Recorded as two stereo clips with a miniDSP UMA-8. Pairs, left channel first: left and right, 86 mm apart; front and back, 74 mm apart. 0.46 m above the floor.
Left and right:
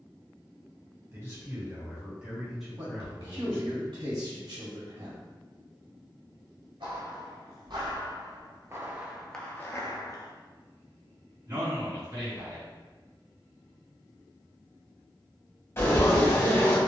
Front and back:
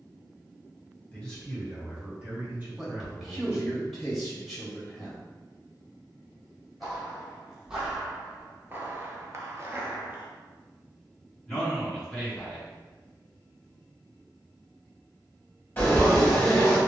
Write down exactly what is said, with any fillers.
They disputed, however, every inch of the What ground along the peculiar street. tastes your children have. No, no, no, it's very bad.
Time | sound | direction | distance
1.1 | a man speaking | 65° right | 1.2 m
2.8 | a man speaking | 90° right | 1.6 m
6.8 | footsteps | 95° right | 1.5 m
11.5 | a man speaking | 85° right | 1.9 m
15.8 | frying | 50° left | 1.0 m